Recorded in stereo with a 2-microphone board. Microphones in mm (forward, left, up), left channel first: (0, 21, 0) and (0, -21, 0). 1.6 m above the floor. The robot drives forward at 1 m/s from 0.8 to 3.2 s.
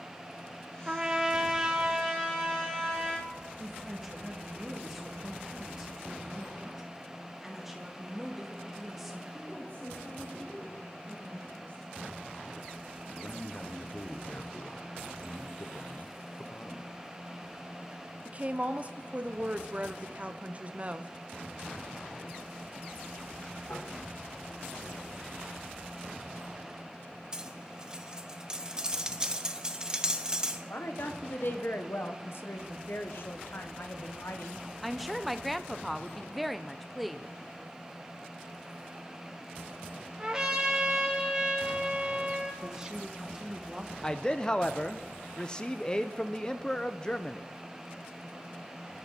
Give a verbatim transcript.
Came almost before the words were out of the cowpuncher's mouth. Well, I got through the day very well, considering the very short time I have been hiding. I'm sure my grandpapa would be very much pleased. Let's shoot a continue block. I did, however, receive aid from the Emperor of Germany.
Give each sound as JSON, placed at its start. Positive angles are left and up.
{"t": 0.9, "sound": "a trumpet", "side_deg": -20, "distance_m": 0.6}
{"t": 3.6, "sound": "a woman speaking", "side_deg": -5, "distance_m": 2.5}
{"t": 9.3, "sound": "a woman speaking", "side_deg": 30, "distance_m": 6.0}
{"t": 13.1, "sound": "a man speaking", "side_deg": 50, "distance_m": 0.9}
{"t": 18.2, "sound": "a woman speaking", "side_deg": -35, "distance_m": 0.8}
{"t": 23.7, "sound": "knocking", "side_deg": 60, "distance_m": 4.0}
{"t": 27.3, "sound": "cutlery clinking", "side_deg": -15, "distance_m": 0.9}
{"t": 30.7, "sound": "a woman speaking", "side_deg": 65, "distance_m": 1.2}
{"t": 34.8, "sound": "a woman speaking", "side_deg": -5, "distance_m": 0.6}
{"t": 40.2, "sound": "a trumpet", "side_deg": -10, "distance_m": 4.5}
{"t": 42.6, "sound": "a woman speaking", "side_deg": -15, "distance_m": 1.6}
{"t": 44.0, "sound": "a man speaking", "side_deg": 20, "distance_m": 0.5}